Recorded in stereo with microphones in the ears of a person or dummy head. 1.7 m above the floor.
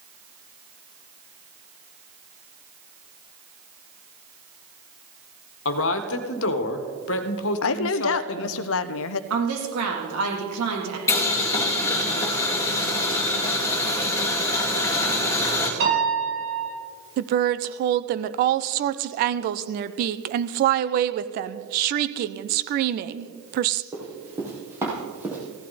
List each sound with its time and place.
5.7 s a man speaking: 70° left (ahead or behind), 1.5 m
7.6 s a woman speaking: 75° left (ahead or behind), 0.7 m
9.3 s a woman speaking: 80° right, 3.5 m
11.1 s boiling: 15° left (ahead or behind), 2.5 m
15.8 s a piano: 65° right (ahead or behind), 7 m
17.2 s a woman speaking: 50° right (ahead or behind), 0.5 m
23.9 s running footsteps: 20° right (ahead or behind), 4.5 m; by 25.4 s 10° right (ahead or behind), 3.5 m